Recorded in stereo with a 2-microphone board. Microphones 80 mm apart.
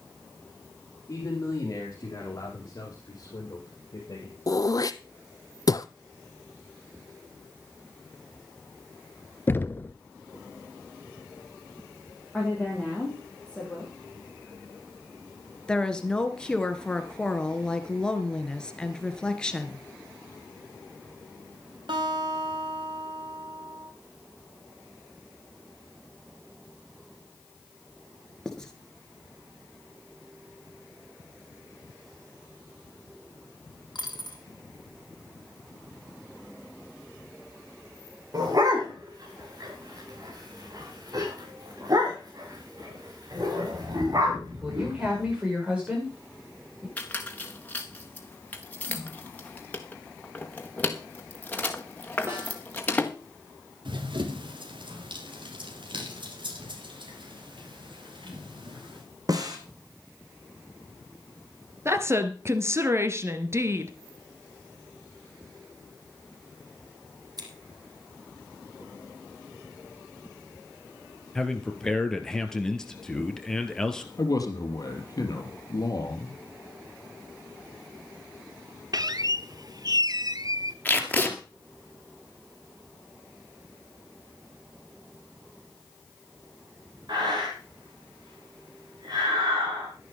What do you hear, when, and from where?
1.1 s a man speaking: 35° left (ahead or behind), 5 m; by 4.4 s 50° left (ahead or behind), 4 m
4.5 s throat clearing: 50° left (ahead or behind), 0.7 m
9.5 s knocking: 25° left (ahead or behind), 0.9 m
12.3 s a woman speaking: 5° left (ahead or behind), 5.5 m
15.7 s a woman speaking: 10° left (ahead or behind), 1.6 m
21.9 s a guitar: 80° right, 5 m
28.4 s writing: 10° left (ahead or behind), 1.8 m
34.0 s a dropped coin: 65° left (ahead or behind), 2 m
38.3 s a dog barking: 50° right (ahead or behind), 4.5 m
44.6 s a woman speaking: 15° right (ahead or behind), 8.5 m
47.0 s a squeak: 20° left (ahead or behind), 1.6 m
52.3 s a snare drum: 30° right (ahead or behind), 4.5 m
53.9 s running footsteps: 80° right, 2.5 m
59.3 s a snare drum: 50° right (ahead or behind), 2 m
61.9 s a woman speaking: 35° right (ahead or behind), 1.5 m
67.4 s scissors: 55° right (ahead or behind), 4.5 m
71.3 s a man speaking: 5° left (ahead or behind), 1.8 m
74.2 s a man speaking: 45° left (ahead or behind), 2.5 m
78.9 s a squeak: 55° right (ahead or behind), 0.6 m
80.8 s tape being pulled: 20° left (ahead or behind), 2 m
87.1 s breathing: 65° right (ahead or behind), 8 m